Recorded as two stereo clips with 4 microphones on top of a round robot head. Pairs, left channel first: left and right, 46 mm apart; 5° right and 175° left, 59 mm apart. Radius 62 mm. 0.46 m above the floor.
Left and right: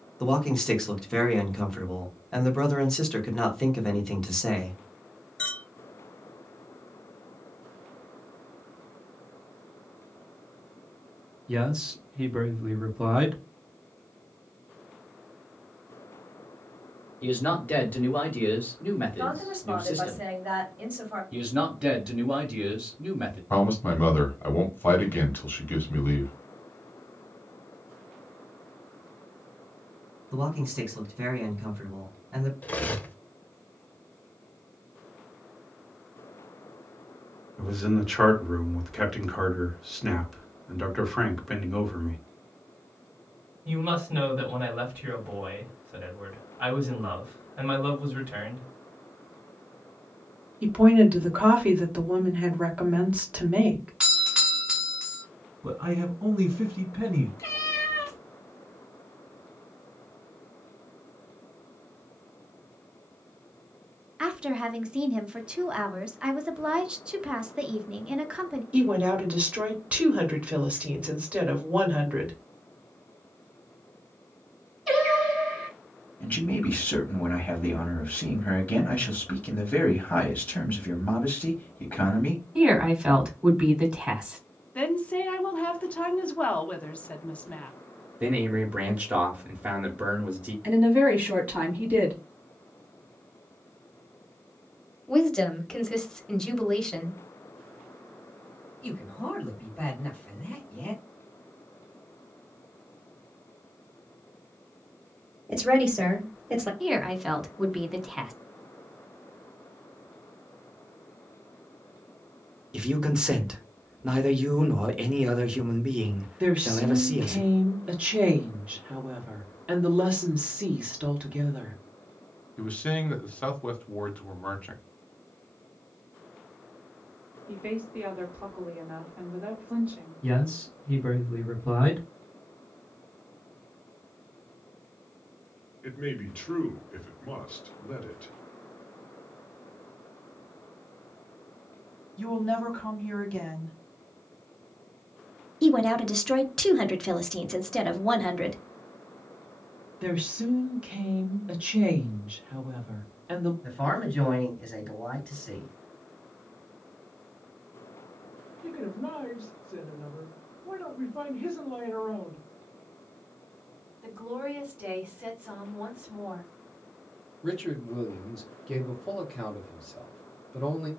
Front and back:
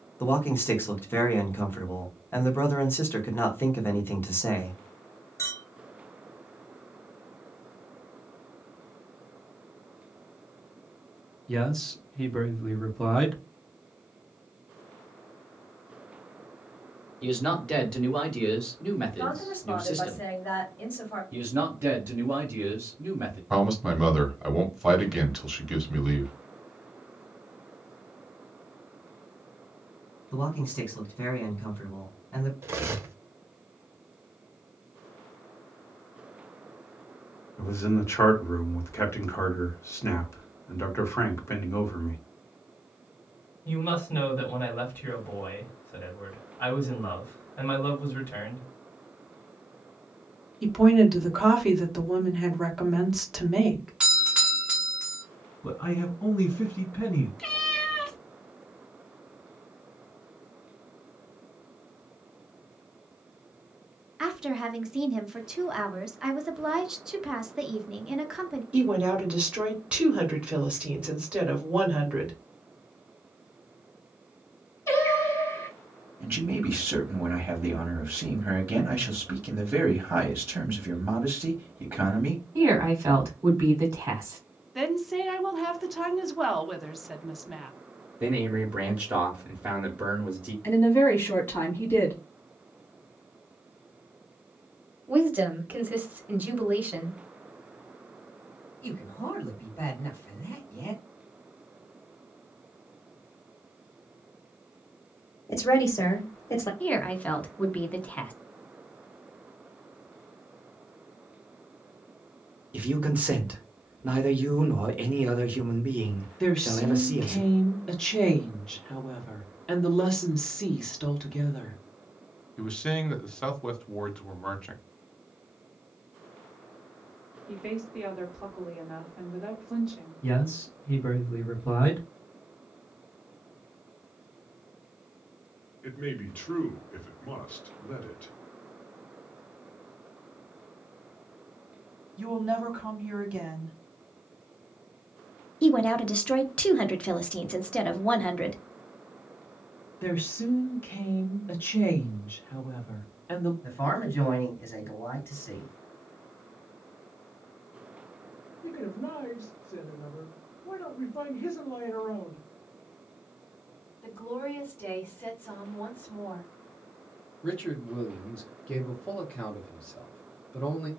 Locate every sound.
0.2 s a man speaking: 15° left, 1.0 m
5.4 s a clink: 20° left, 1.7 m
11.5 s a man speaking: 75° right, 0.9 m
17.2 s a man speaking: 70° left, 1.3 m
19.2 s a woman speaking: 50° right, 1.8 m
21.3 s a man speaking: 150° right, 1.2 m
23.5 s a man speaking: 95° left, 1.5 m
30.3 s a man speaking: 55° right, 1.8 m
32.6 s cutlery clinking: 135° left, 0.7 m
37.6 s a man speaking: straight ahead, 1.1 m
43.6 s a woman speaking: 55° right, 1.8 m
50.6 s a woman speaking: 105° right, 1.0 m
54.0 s a doorbell: 130° right, 1.3 m
55.6 s a man speaking: 55° right, 1.7 m
57.4 s a cat meowing: 75° left, 0.7 m
64.2 s a woman speaking: 120° right, 0.7 m
68.7 s a woman speaking: 125° right, 1.4 m
74.9 s singing: 5° right, 1.7 m
76.2 s a man speaking: 125° left, 1.0 m
82.5 s a woman speaking: 145° right, 1.2 m
84.8 s a woman speaking: 90° left, 0.7 m
88.2 s a man speaking: 130° right, 1.1 m
90.6 s a woman speaking: 45° right, 1.7 m
95.1 s a woman speaking: 155° left, 1.0 m
98.8 s a man speaking: 35° left, 1.8 m
105.5 s a woman speaking: 20° right, 1.4 m
106.8 s a woman speaking: 15° right, 0.7 m
112.7 s a man speaking: 145° right, 0.9 m
116.4 s a woman speaking: 75° right, 1.2 m
122.6 s a man speaking: 60° left, 0.8 m
127.5 s a woman speaking: 115° right, 1.2 m
130.2 s a man speaking: 35° left, 1.9 m
135.8 s a man speaking: 45° left, 1.3 m
142.2 s a woman speaking: 130° left, 1.3 m
145.6 s a woman speaking: 25° left, 0.7 m
150.0 s a woman speaking: 40° right, 1.1 m
153.6 s a man speaking: 25° left, 2 m
158.6 s a woman speaking: 10° left, 1.3 m
164.0 s a woman speaking: 40° right, 1.9 m
167.4 s a man speaking: 25° left, 1.0 m